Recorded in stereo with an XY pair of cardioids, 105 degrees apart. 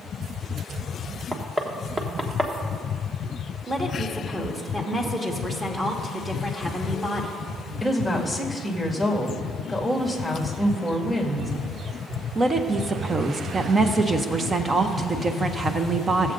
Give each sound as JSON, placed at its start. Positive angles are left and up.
{"t": 1.3, "sound": "knocking", "azimuth_deg": -10, "distance_m": 1.1}
{"t": 3.7, "sound": "a woman speaking", "azimuth_deg": -10, "distance_m": 1.7}
{"t": 7.8, "sound": "a woman speaking", "azimuth_deg": 0, "distance_m": 1.9}
{"t": 12.3, "sound": "a woman speaking", "azimuth_deg": -30, "distance_m": 0.6}